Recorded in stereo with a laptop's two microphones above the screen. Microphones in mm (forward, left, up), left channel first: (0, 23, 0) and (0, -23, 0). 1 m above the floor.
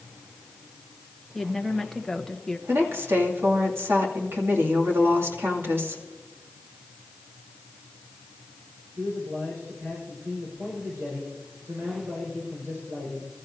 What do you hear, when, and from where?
1.4 s a woman speaking: 5° left (ahead or behind), 0.9 m
2.7 s a woman speaking: 75° right (ahead or behind), 2.5 m
9.0 s a man speaking: 70° right (ahead or behind), 5.5 m